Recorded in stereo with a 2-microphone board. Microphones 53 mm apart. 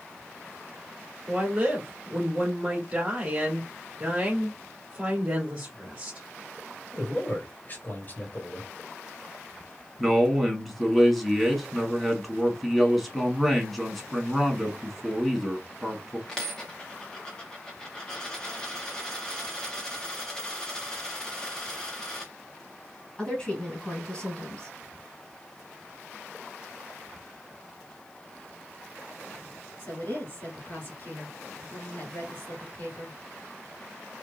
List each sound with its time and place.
1.3 s a woman speaking: 20° right (ahead or behind), 2 m
6.9 s a man speaking: 35° left (ahead or behind), 2.5 m
10.0 s a man speaking: centre (ahead or behind), 1.3 m
16.3 s a dropped coin: 15° left (ahead or behind), 1.2 m
23.2 s a woman speaking: 15° left (ahead or behind), 1.7 m
29.8 s a woman speaking: 40° left (ahead or behind), 2.5 m